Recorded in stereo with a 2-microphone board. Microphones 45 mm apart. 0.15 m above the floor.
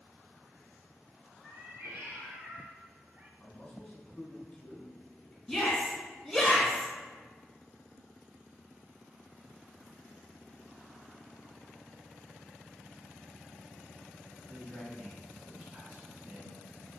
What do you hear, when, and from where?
1.4 s a cat meowing: 55° right (ahead or behind), 1.4 m; by 3.3 s 25° right (ahead or behind), 0.5 m
3.4 s a man speaking: 20° left (ahead or behind), 1.2 m
5.5 s a shout: 5° left (ahead or behind), 1.5 m
14.5 s a man speaking: 40° right (ahead or behind), 1.7 m